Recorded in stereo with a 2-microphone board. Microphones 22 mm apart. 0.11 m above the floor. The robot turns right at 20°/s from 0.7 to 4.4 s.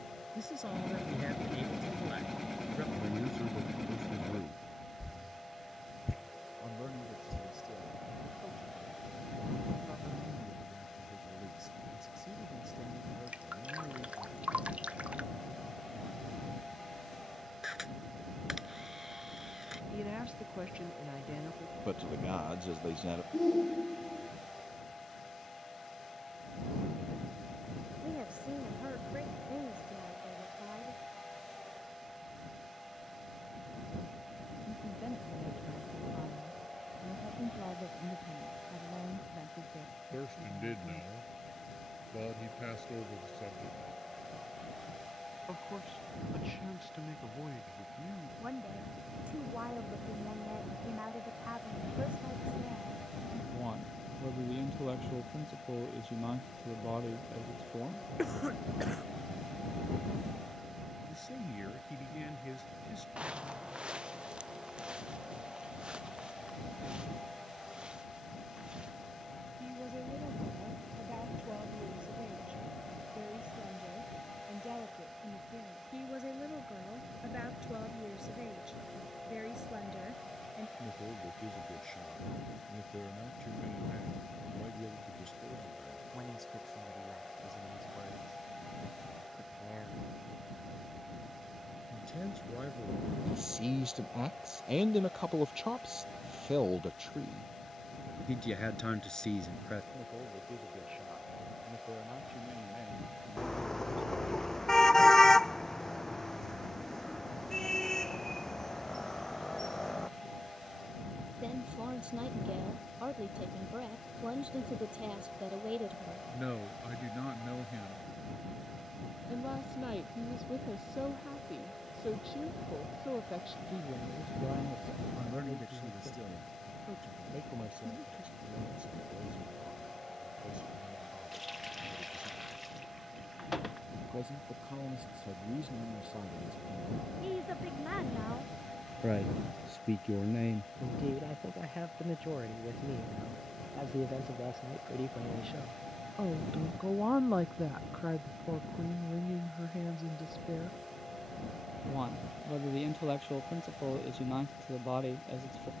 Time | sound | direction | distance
0.3 | a man speaking | 25° right (ahead or behind) | ?
3.0 | a man speaking | 15° right (ahead or behind) | ?
5.0 | a whoosh | 5° right (ahead or behind) | ?
6.6 | a man speaking | 20° right (ahead or behind) | ?
13.3 | dripping | 80° right | ?
17.6 | a camera shutter | 20° right (ahead or behind) | ?
19.9 | a woman speaking | 65° right (ahead or behind) | ?
21.9 | a man speaking | 60° right (ahead or behind) | ?
23.3 | a shout | 15° left (ahead or behind) | ?
28.0 | a woman speaking | 65° right (ahead or behind) | ?
34.7 | a woman speaking | centre (ahead or behind) | ?
40.1 | a man speaking | 25° left (ahead or behind) | ?
45.5 | a man speaking | 5° right (ahead or behind) | ?
48.4 | a woman speaking | 75° right (ahead or behind) | ?
53.5 | a man speaking | 10° right (ahead or behind) | ?
58.2 | a cough | 5° right (ahead or behind) | ?
61.1 | a man speaking | 10° left (ahead or behind) | ?
63.2 | footsteps | 55° right (ahead or behind) | ?
69.6 | a woman speaking | 55° right (ahead or behind) | ?
75.9 | a woman speaking | 30° right (ahead or behind) | ?
80.8 | a man speaking | 30° left (ahead or behind) | ?
86.1 | a man speaking | 5° left (ahead or behind) | ?
91.9 | a man speaking | 25° left (ahead or behind) | ?
93.2 | a man speaking | 25° right (ahead or behind) | ?
98.3 | a man speaking | 30° left (ahead or behind) | ?
99.9 | a man speaking | 35° right (ahead or behind) | ?
103.4 | a car horn | 25° left (ahead or behind) | ?
111.4 | a woman speaking | 60° right (ahead or behind) | ?
116.3 | a man speaking | 20° right (ahead or behind) | ?
119.3 | a woman speaking | 15° right (ahead or behind) | ?
123.7 | a man speaking | 35° right (ahead or behind) | ?
125.1 | a man speaking | 20° right (ahead or behind) | ?
127.2 | a man speaking | 60° right (ahead or behind) | ?
131.3 | a running tap | 5° right (ahead or behind) | ?
133.9 | a man speaking | 60° right (ahead or behind) | ?
137.2 | a woman speaking | 15° right (ahead or behind) | ?
139.0 | a man speaking | 5° right (ahead or behind) | ?
140.8 | a man speaking | 20° right (ahead or behind) | ?
146.2 | a woman speaking | 10° right (ahead or behind) | ?
151.9 | a man speaking | centre (ahead or behind) | ?